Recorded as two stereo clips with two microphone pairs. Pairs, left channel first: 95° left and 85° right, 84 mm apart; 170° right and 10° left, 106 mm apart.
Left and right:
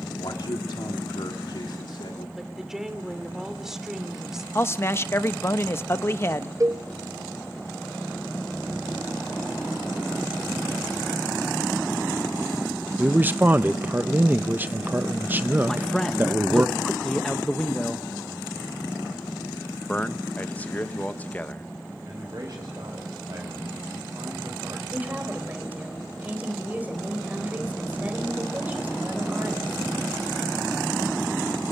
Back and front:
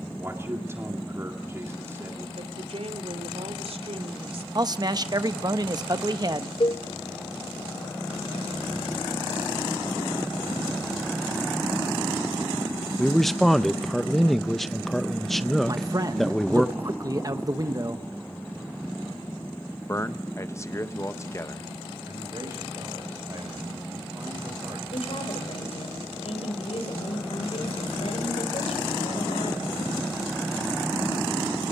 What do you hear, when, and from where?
0.2 s a man speaking: 75° left, 2.5 m
2.4 s a woman speaking: straight ahead, 2.5 m
4.5 s a man speaking: 45° left, 0.9 m
6.6 s a cowbell: 135° right, 0.7 m
13.0 s a man speaking: 85° right, 0.6 m
15.7 s a man speaking: 15° left, 1.0 m
19.9 s a man speaking: 150° left, 0.7 m
22.0 s a man speaking: 40° right, 4 m
24.9 s a woman speaking: 155° right, 4.5 m